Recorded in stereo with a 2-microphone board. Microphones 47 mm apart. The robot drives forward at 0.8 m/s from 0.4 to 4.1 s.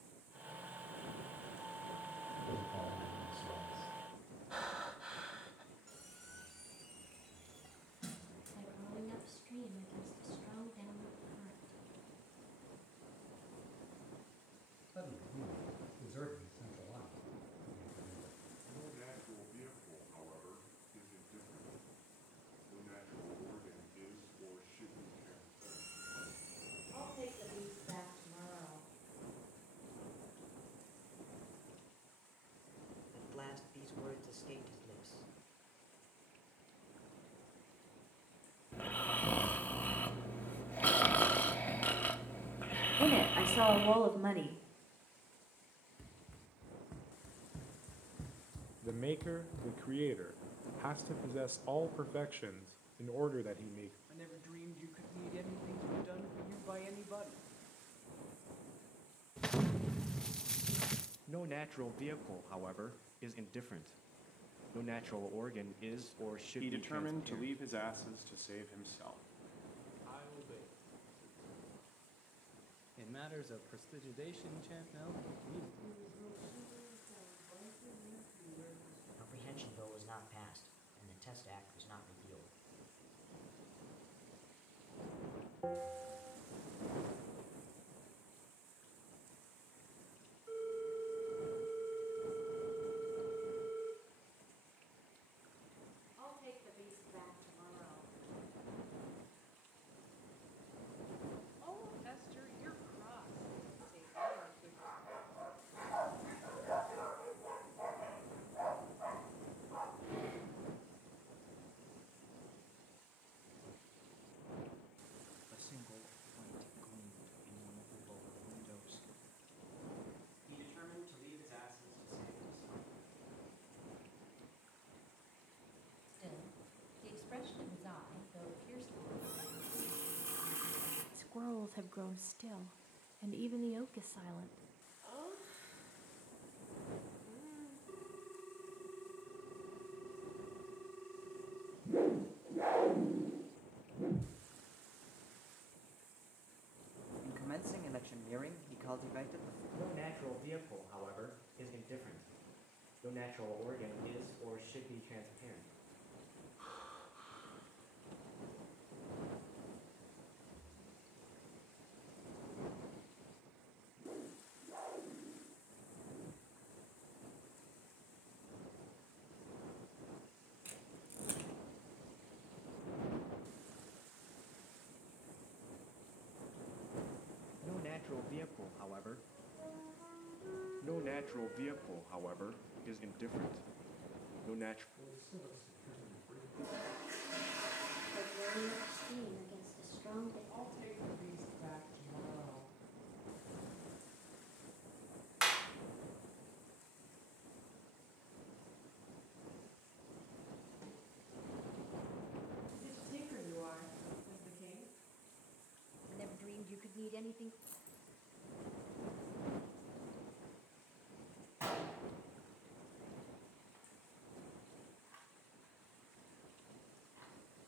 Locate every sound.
2.5 s a man speaking: 25° left (ahead or behind), 2.5 m; by 3.9 s 15° left (ahead or behind), 4 m
4.5 s breathing: 15° right (ahead or behind), 1.3 m
5.9 s a squeak: 10° left (ahead or behind), 0.9 m
8.6 s a woman speaking: 5° right (ahead or behind), 5 m
14.9 s a man speaking: 20° left (ahead or behind), 4 m
18.7 s a man speaking: 30° right (ahead or behind), 7 m
25.6 s a squeak: 70° right (ahead or behind), 1.3 m
26.9 s a woman speaking: 5° left (ahead or behind), 4 m
33.1 s a man speaking: 10° left (ahead or behind), 2.5 m
38.7 s snoring: 40° left (ahead or behind), 0.6 m
43.0 s a woman speaking: 60° right (ahead or behind), 1.6 m
46.0 s running footsteps: 20° right (ahead or behind), 2.5 m; by 49.7 s 30° left (ahead or behind), 1.1 m
48.8 s a man speaking: 45° right (ahead or behind), 0.6 m
54.1 s a woman speaking: 30° right (ahead or behind), 1.4 m
59.4 s an explosion: 15° left (ahead or behind), 0.5 m
61.3 s a man speaking: 10° right (ahead or behind), 0.6 m
66.6 s a man speaking: 40° left (ahead or behind), 0.7 m
70.0 s a man speaking: 50° right (ahead or behind), 2 m
73.0 s a man speaking: 20° right (ahead or behind), 0.8 m
75.8 s a woman speaking: 30° right (ahead or behind), 5.5 m
79.2 s a man speaking: 30° left (ahead or behind), 1.9 m
85.6 s a bell: 30° right (ahead or behind), 1.6 m
90.5 s a ringtone: 70° right (ahead or behind), 4 m
96.2 s a woman speaking: 55° right (ahead or behind), 7.5 m
101.6 s a woman speaking: 20° right (ahead or behind), 2.0 m
103.8 s a dog barking: 30° right (ahead or behind), 7 m
110.0 s a drawer: 40° right (ahead or behind), 8 m
115.5 s a man speaking: 35° right (ahead or behind), 1.0 m
120.5 s a man speaking: 50° right (ahead or behind), 6.5 m
126.1 s a woman speaking: 5° right (ahead or behind), 3.5 m
129.0 s a running tap: 80° right, 1.1 m
131.1 s a woman speaking: 45° right (ahead or behind), 0.6 m
135.0 s laughter: 45° right (ahead or behind), 1.7 m
137.9 s a ringtone: 15° left (ahead or behind), 1.0 m
141.8 s a whoosh: 60° right (ahead or behind), 2 m
147.2 s a man speaking: 50° right (ahead or behind), 1.2 m
149.7 s a man speaking: 70° right (ahead or behind), 3 m
156.6 s breathing: 15° left (ahead or behind), 5 m
160.5 s a splash: 10° left (ahead or behind), 8 m
164.0 s a whoosh: 70° right (ahead or behind), 1.3 m
170.7 s a camera shutter: 45° right (ahead or behind), 1.8 m
177.6 s a man speaking: 20° left (ahead or behind), 0.6 m
179.3 s a flute: 65° right (ahead or behind), 4.5 m
180.8 s a man speaking: 15° left (ahead or behind), 0.8 m
185.0 s a man speaking: 60° right (ahead or behind), 6.5 m
186.6 s a toilet flushing: 80° right, 2.5 m
188.1 s a woman speaking: 60° right (ahead or behind), 2 m
190.5 s a woman speaking: 80° right, 5 m
195.4 s a clap: 15° right (ahead or behind), 2 m
200.8 s a snare drum: 80° right, 2 m
202.7 s a woman speaking: 60° right (ahead or behind), 8 m
206.1 s a woman speaking: 25° left (ahead or behind), 0.8 m
207.6 s a dropped coin: 35° left (ahead or behind), 1.9 m
211.6 s a gunshot: 70° right (ahead or behind), 3.5 m